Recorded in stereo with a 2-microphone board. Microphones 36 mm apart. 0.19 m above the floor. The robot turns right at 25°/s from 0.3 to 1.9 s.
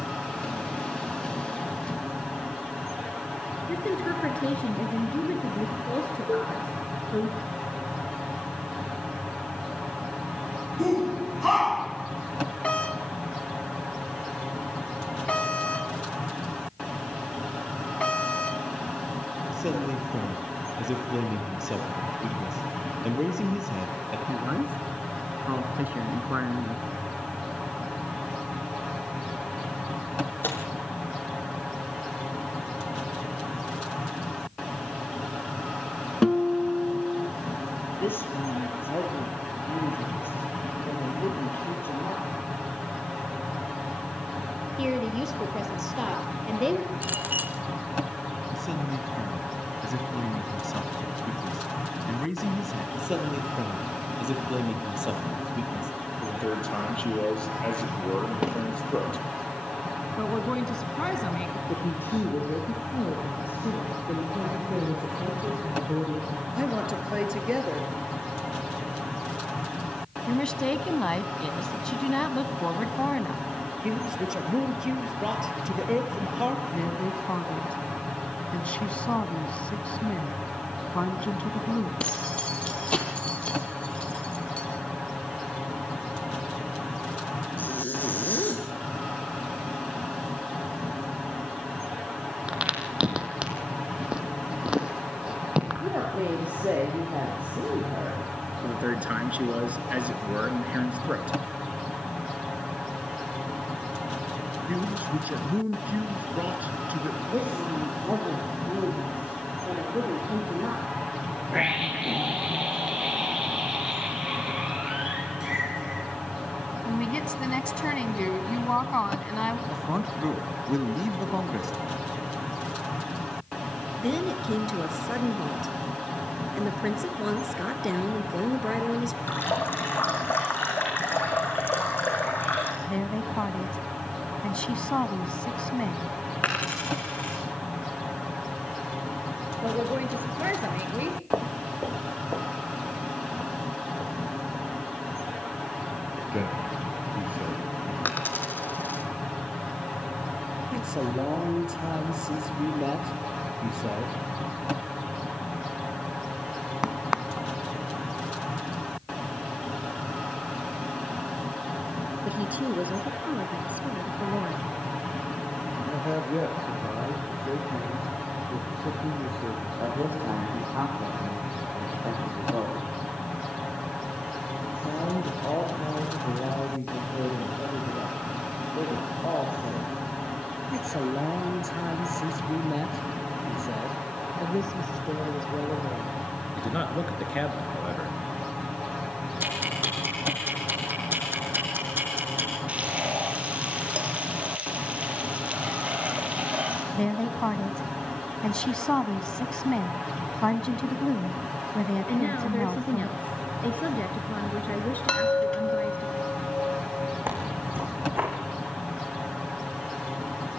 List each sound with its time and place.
3.7 s a woman speaking: 35° left (ahead or behind), 3 m
6.3 s a cowbell: 60° right (ahead or behind), 4 m
10.8 s a shout: 5° right (ahead or behind), 1.1 m
12.6 s a doorbell: 35° left (ahead or behind), 1.9 m
19.5 s a man speaking: 15° right (ahead or behind), 4 m
24.3 s a man speaking: 55° right (ahead or behind), 2 m
30.4 s tearing paper: 65° left (ahead or behind), 3.5 m
36.2 s a guitar: 10° left (ahead or behind), 1.0 m
37.9 s a woman speaking: 70° left (ahead or behind), 5.5 m
44.8 s a woman speaking: 10° right (ahead or behind), 5 m
47.0 s a clink: 55° right (ahead or behind), 1.6 m
48.5 s a man speaking: 5° left (ahead or behind), 1.3 m
53.0 s a man speaking: 25° right (ahead or behind), 5 m
56.2 s a man speaking: 30° left (ahead or behind), 6 m
58.4 s a thud: 30° right (ahead or behind), 5 m
60.2 s a woman speaking: 20° left (ahead or behind), 1.9 m
61.7 s a woman speaking: 70° left (ahead or behind), 4.5 m
64.3 s a woman speaking: 40° right (ahead or behind), 7.5 m
66.5 s a man speaking: 25° right (ahead or behind), 4.5 m
70.3 s a woman speaking: 20° left (ahead or behind), 1.1 m
73.8 s a man speaking: 15° right (ahead or behind), 4 m
76.7 s a woman speaking: 35° left (ahead or behind), 1.6 m
82.0 s keys jangling: 30° left (ahead or behind), 3.5 m
87.6 s a zipper: 55° left (ahead or behind), 3.5 m
92.5 s a crack: 30° right (ahead or behind), 3 m
95.8 s a woman speaking: 55° right (ahead or behind), 5.5 m
98.6 s a man speaking: 35° right (ahead or behind), 2.5 m
104.7 s a man speaking: 45° right (ahead or behind), 2.5 m
107.3 s a woman speaking: 45° right (ahead or behind), 6 m
111.5 s a scream: 20° right (ahead or behind), 3 m
116.8 s a woman speaking: 30° left (ahead or behind), 1.3 m
119.7 s a man speaking: 10° right (ahead or behind), 1.4 m
124.0 s a woman speaking: 10° right (ahead or behind), 2.5 m
129.3 s a running tap: 70° left (ahead or behind), 6.5 m
132.9 s a woman speaking: 30° left (ahead or behind), 1.1 m
136.4 s a dropped coin: 45° left (ahead or behind), 5 m
139.6 s a woman speaking: 55° right (ahead or behind), 4 m
141.3 s footsteps: 40° right (ahead or behind), 0.8 m; by 146.2 s 50° right (ahead or behind), 6.5 m
146.3 s a man speaking: 50° right (ahead or behind), 3.5 m
148.1 s a dropped coin: 55° left (ahead or behind), 1.6 m
150.7 s a man speaking: 25° right (ahead or behind), 4 m
156.8 s a crack: 20° right (ahead or behind), 0.7 m
162.2 s a woman speaking: 45° right (ahead or behind), 2 m
165.8 s a man speaking: 5° left (ahead or behind), 3.5 m
169.8 s a man speaking: 65° right (ahead or behind), 8.5 m
174.7 s a woman speaking: 75° left (ahead or behind), 5 m
180.7 s a man speaking: 5° left (ahead or behind), 2.5 m
184.4 s a woman speaking: 20° left (ahead or behind), 4 m
186.6 s a man speaking: 30° left (ahead or behind), 3 m
189.4 s ticking: 70° right (ahead or behind), 5.5 m
192.7 s frying: 35° right (ahead or behind), 5.5 m
196.9 s a woman speaking: 25° left (ahead or behind), 1.2 m
202.1 s a woman speaking: 50° left (ahead or behind), 2.5 m
205.1 s a chime: 30° left (ahead or behind), 0.6 m
207.3 s tearing paper: 60° right (ahead or behind), 4.5 m